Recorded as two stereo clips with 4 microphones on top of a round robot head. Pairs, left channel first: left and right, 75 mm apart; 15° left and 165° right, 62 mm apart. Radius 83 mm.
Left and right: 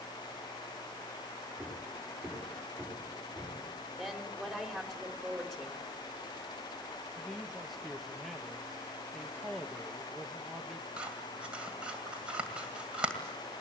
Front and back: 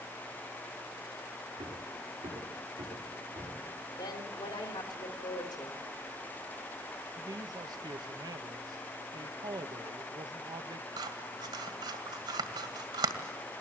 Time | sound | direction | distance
1.6 | hammering | straight behind | 8 m
4.0 | a woman speaking | 5° left | 4 m
7.2 | a man speaking | straight behind | 1.1 m
11.0 | scissors | 170° right | 2 m